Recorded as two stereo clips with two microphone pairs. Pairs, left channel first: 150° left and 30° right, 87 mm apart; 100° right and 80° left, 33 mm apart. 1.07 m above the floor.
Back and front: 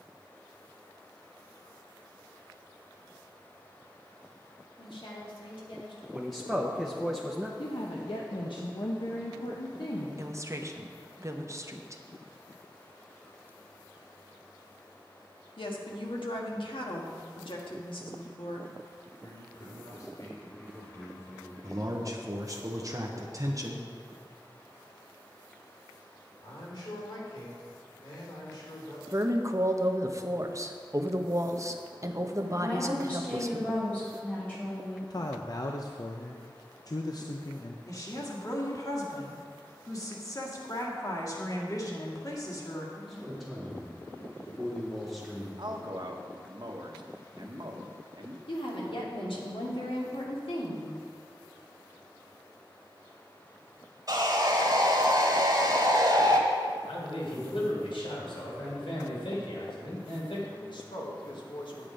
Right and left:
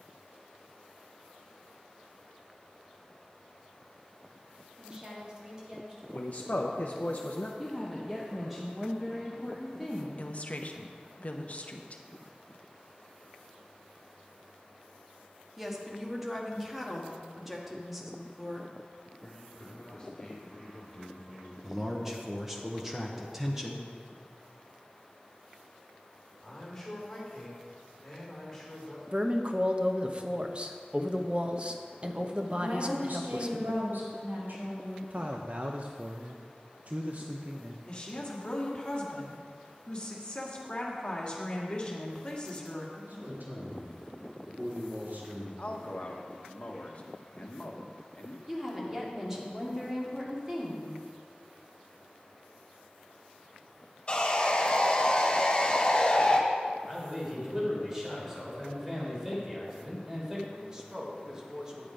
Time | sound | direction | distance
4.8 | a woman speaking | 140° left | 2.5 m
6.1 | a man speaking | 120° right | 0.8 m
7.6 | a woman speaking | 165° left | 1.0 m
10.2 | a woman speaking | 70° right | 0.8 m
15.6 | a woman speaking | 160° left | 1.5 m
19.2 | a man speaking | 165° right | 4 m
21.6 | a man speaking | 5° left | 0.9 m
26.4 | a man speaking | straight behind | 3.5 m
29.1 | a woman speaking | 25° left | 0.8 m
32.6 | a woman speaking | 80° left | 4.5 m
35.1 | a man speaking | 110° left | 0.6 m
37.9 | a woman speaking | 160° right | 1.8 m
43.0 | a man speaking | 60° left | 3 m
45.6 | a man speaking | 55° right | 1.1 m
48.5 | a woman speaking | 155° left | 2.5 m
54.1 | sawing | 60° right | 1.5 m
56.9 | a man speaking | 155° left | 3.5 m
60.5 | a man speaking | 145° left | 1.8 m